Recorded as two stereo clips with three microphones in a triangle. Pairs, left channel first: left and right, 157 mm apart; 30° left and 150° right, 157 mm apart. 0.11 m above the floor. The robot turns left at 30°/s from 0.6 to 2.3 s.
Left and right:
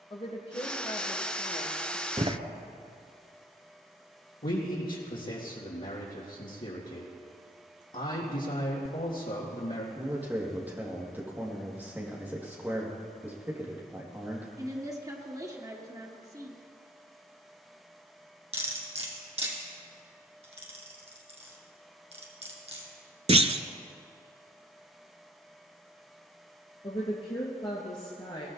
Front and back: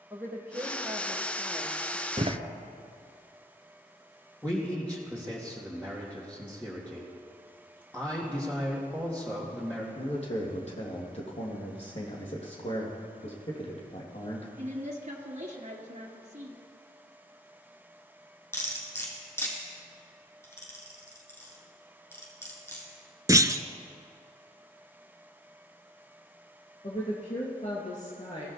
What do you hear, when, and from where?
0.1 s a woman speaking: 140° left, 4.5 m; by 2.1 s 95° left, 4.5 m
2.2 s a door slam: 120° right, 1.1 m; by 2.4 s 125° right, 1.1 m
4.4 s a man speaking: 110° left, 3.5 m
9.9 s a man speaking: 10° right, 4 m
14.6 s a woman speaking: 150° right, 2 m
18.5 s cutlery clinking: 45° right, 3 m
23.3 s a clunk: 95° right, 0.6 m
26.8 s a woman speaking: 50° left, 2.5 m